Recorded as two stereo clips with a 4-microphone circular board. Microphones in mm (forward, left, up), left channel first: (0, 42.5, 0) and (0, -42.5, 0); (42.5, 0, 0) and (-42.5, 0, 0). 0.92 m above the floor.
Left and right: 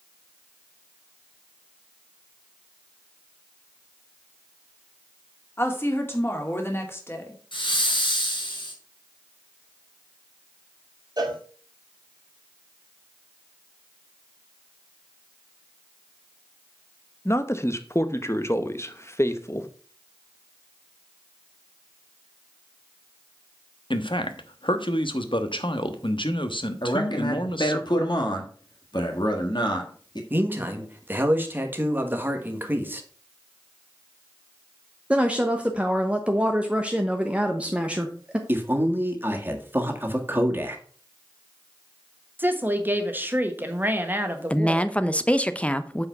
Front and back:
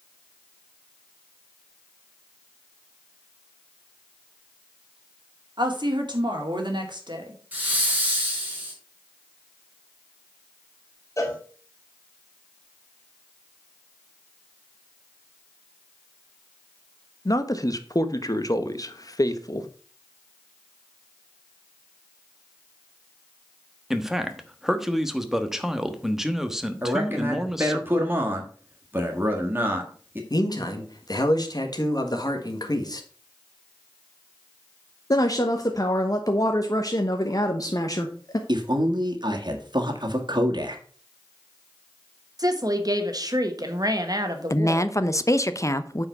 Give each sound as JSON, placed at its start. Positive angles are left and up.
{"t": 5.6, "sound": "a woman speaking", "azimuth_deg": 150, "distance_m": 2.5}
{"t": 7.5, "sound": "a hiss", "azimuth_deg": 110, "distance_m": 4.0}
{"t": 11.2, "sound": "a cowbell", "azimuth_deg": -55, "distance_m": 2.0}
{"t": 17.2, "sound": "a man speaking", "azimuth_deg": 40, "distance_m": 0.9}
{"t": 23.9, "sound": "a man speaking", "azimuth_deg": 95, "distance_m": 1.2}
{"t": 26.8, "sound": "a man speaking", "azimuth_deg": 115, "distance_m": 1.6}
{"t": 30.3, "sound": "a man speaking", "azimuth_deg": -25, "distance_m": 1.6}
{"t": 35.1, "sound": "a woman speaking", "azimuth_deg": -20, "distance_m": 0.9}
{"t": 38.5, "sound": "a man speaking", "azimuth_deg": -155, "distance_m": 1.7}
{"t": 42.4, "sound": "a woman speaking", "azimuth_deg": -150, "distance_m": 1.4}
{"t": 44.5, "sound": "a woman speaking", "azimuth_deg": 25, "distance_m": 0.6}